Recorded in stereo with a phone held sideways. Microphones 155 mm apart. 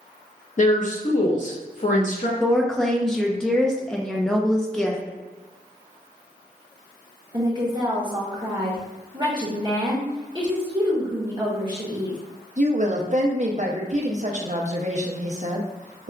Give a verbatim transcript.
There are schools for instruction. Lord claims your dearest and your noblest gift. And the gazelles all cried, "Wretched man, it is you whom the ogre should eat." "You will offend me by repeating such an observation," he said.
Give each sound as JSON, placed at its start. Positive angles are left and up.
{"t": 0.6, "sound": "a woman speaking", "side_deg": 50, "distance_m": 0.8}
{"t": 2.4, "sound": "a woman speaking", "side_deg": 5, "distance_m": 0.5}
{"t": 7.3, "sound": "a woman speaking", "side_deg": -30, "distance_m": 0.9}
{"t": 12.6, "sound": "a woman speaking", "side_deg": -50, "distance_m": 0.5}